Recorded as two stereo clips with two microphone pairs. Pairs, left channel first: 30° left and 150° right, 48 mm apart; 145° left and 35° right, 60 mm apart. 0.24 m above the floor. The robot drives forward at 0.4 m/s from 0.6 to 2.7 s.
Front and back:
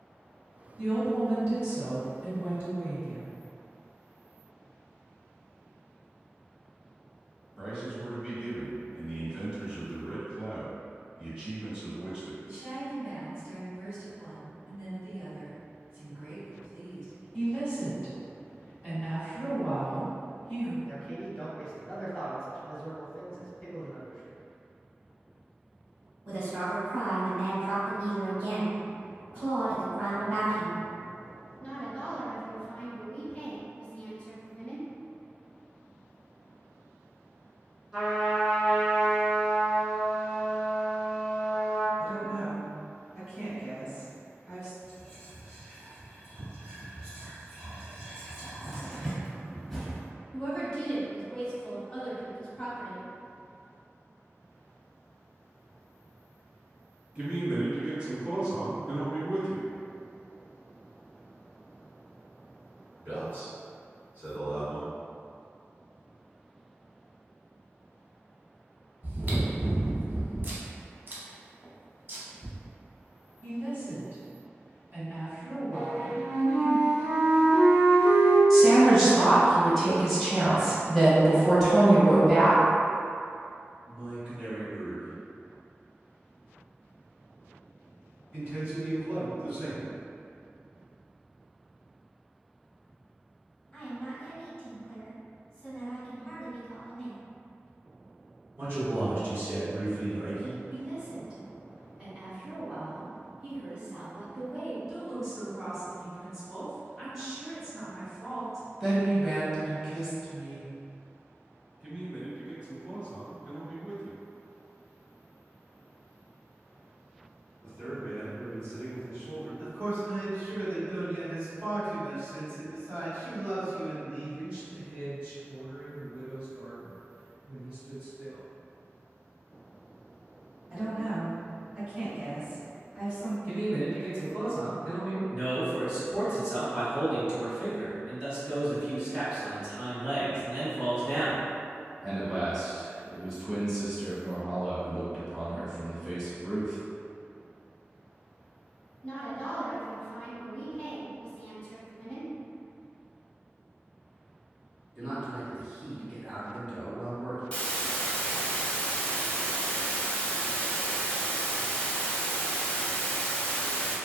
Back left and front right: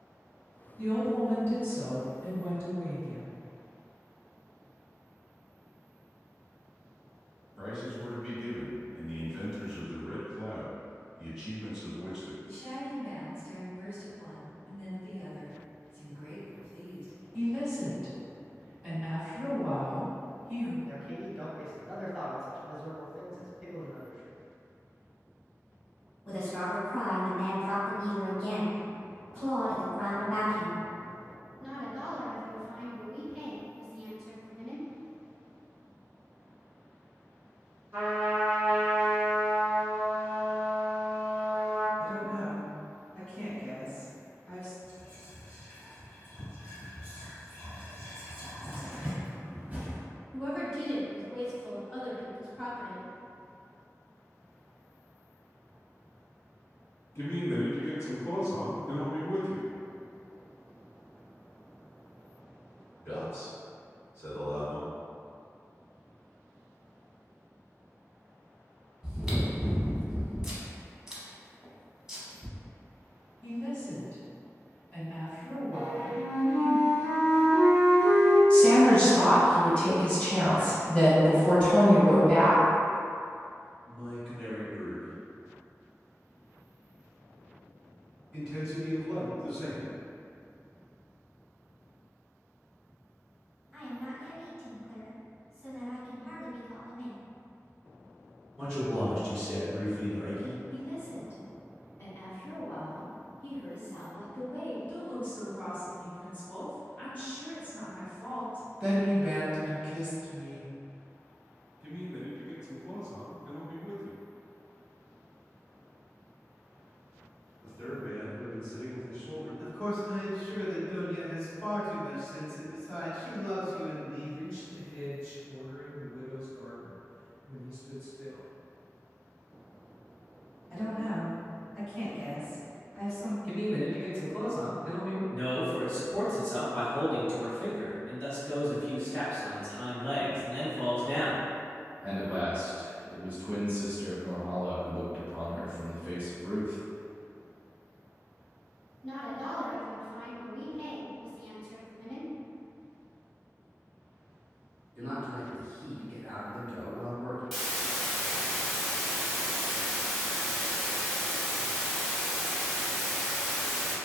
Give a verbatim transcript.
The old woman did so and went away again. Prizes were to be given, and the inventors of the red cloud, the achievements of which the... The Shaggy Man, staring first at one and then at the other, seemed greatly pleased. He listened, and after a while, he... Now, Katie, don't waste another thought on such miserable things as pickles and rubbish. With a startled cry, the man dropped the needle again, clawed at the ground about him. Not a dollar I will find will we pay, was the answer of the women. I don't know. I can't guess. I've... Whoever did it was wasteful of other people's property. Give me a minute to get some clothes on, and I'll be with you. Gus, said the loud one. He listened, and after a while, Sanders thought he would take his chance. Then, before Tony wrote back, my canary bird. Intensity of light the same. I am not yet eighteen, Claire, so that I can hardly be called a man. Much obliged, he said, briefly and breaky. He listened, and after a while, he heard a sound like the wave. Don't look so cross at me, Prince Wolf. I'm sure it's not my fault. Then he bent and kissed me. Give me a minute to get some clothes on, and I'll be with you. The third man had been sitting with his shoulder. Of course, I am sure that Donia has far too much sense, and besides, she loves you and me. He reached the hedge bordering the widow's garden when he stood still. I don't know. I can't guess. I have some... Give me a minute to get some clothes on. No, for it supports itself by holding to her finger, and thus goes a few steps on its hind legs, and then falls down. And at last, it was twin sister Norhala who looked upon her from the face of Ruth. Not a dollar I will find will we pay, was the answer of the women. Do not let the heat get out of the dough while working.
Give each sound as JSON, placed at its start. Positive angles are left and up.
{"t": 0.8, "sound": "a woman speaking", "azimuth_deg": -170, "distance_m": 1.8}
{"t": 7.6, "sound": "a man speaking", "azimuth_deg": -100, "distance_m": 0.9}
{"t": 12.4, "sound": "a woman speaking", "azimuth_deg": 155, "distance_m": 1.9}
{"t": 17.3, "sound": "a woman speaking", "azimuth_deg": -115, "distance_m": 1.6}
{"t": 20.8, "sound": "a man speaking", "azimuth_deg": 50, "distance_m": 0.9}
{"t": 26.2, "sound": "a woman speaking", "azimuth_deg": -155, "distance_m": 1.4}
{"t": 31.6, "sound": "a woman speaking", "azimuth_deg": 55, "distance_m": 1.4}
{"t": 37.9, "sound": "a trumpet", "azimuth_deg": -80, "distance_m": 1.5}
{"t": 42.0, "sound": "a woman speaking", "azimuth_deg": 140, "distance_m": 1.2}
{"t": 44.8, "sound": "whispering", "azimuth_deg": -110, "distance_m": 1.8}
{"t": 48.3, "sound": "a cupboard door", "azimuth_deg": -55, "distance_m": 1.4}
{"t": 50.3, "sound": "a woman speaking", "azimuth_deg": 20, "distance_m": 0.9}
{"t": 57.1, "sound": "a man speaking", "azimuth_deg": 155, "distance_m": 1.7}
{"t": 63.0, "sound": "a man speaking", "azimuth_deg": 175, "distance_m": 1.9}
{"t": 69.0, "sound": "chewing", "azimuth_deg": -115, "distance_m": 0.7}
{"t": 73.4, "sound": "a woman speaking", "azimuth_deg": -165, "distance_m": 1.5}
{"t": 75.7, "sound": "a flute", "azimuth_deg": -170, "distance_m": 1.9}
{"t": 78.5, "sound": "a woman speaking", "azimuth_deg": 110, "distance_m": 1.0}
{"t": 83.8, "sound": "a man speaking", "azimuth_deg": 180, "distance_m": 0.9}
{"t": 88.3, "sound": "a man speaking", "azimuth_deg": -120, "distance_m": 2.0}
{"t": 93.7, "sound": "a woman speaking", "azimuth_deg": 80, "distance_m": 1.5}
{"t": 98.6, "sound": "a man speaking", "azimuth_deg": -145, "distance_m": 1.8}
{"t": 100.7, "sound": "a woman speaking", "azimuth_deg": 150, "distance_m": 1.7}
{"t": 104.9, "sound": "a woman speaking", "azimuth_deg": 135, "distance_m": 1.7}
{"t": 108.8, "sound": "a woman speaking", "azimuth_deg": -80, "distance_m": 0.9}
{"t": 111.8, "sound": "a man speaking", "azimuth_deg": -100, "distance_m": 1.3}
{"t": 117.6, "sound": "a man speaking", "azimuth_deg": -155, "distance_m": 2.0}
{"t": 119.6, "sound": "a man speaking", "azimuth_deg": -145, "distance_m": 1.9}
{"t": 124.2, "sound": "a man speaking", "azimuth_deg": -165, "distance_m": 1.1}
{"t": 130.7, "sound": "a woman speaking", "azimuth_deg": -140, "distance_m": 1.1}
{"t": 133.4, "sound": "a man speaking", "azimuth_deg": -175, "distance_m": 1.9}
{"t": 135.3, "sound": "a man speaking", "azimuth_deg": 175, "distance_m": 1.1}
{"t": 142.0, "sound": "a man speaking", "azimuth_deg": -70, "distance_m": 1.3}
{"t": 149.0, "sound": "a woman speaking", "azimuth_deg": 95, "distance_m": 1.4}
{"t": 154.9, "sound": "a man speaking", "azimuth_deg": 145, "distance_m": 1.5}
{"t": 157.5, "sound": "a hiss", "azimuth_deg": 55, "distance_m": 0.7}